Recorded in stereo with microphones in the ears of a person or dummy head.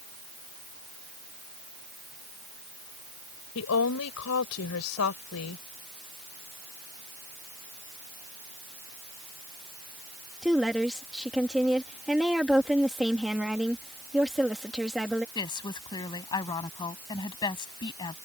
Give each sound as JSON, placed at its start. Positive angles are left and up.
{"t": 3.5, "sound": "a woman speaking", "side_deg": 85}
{"t": 10.4, "sound": "a woman speaking", "side_deg": -5}
{"t": 15.3, "sound": "a woman speaking", "side_deg": 25}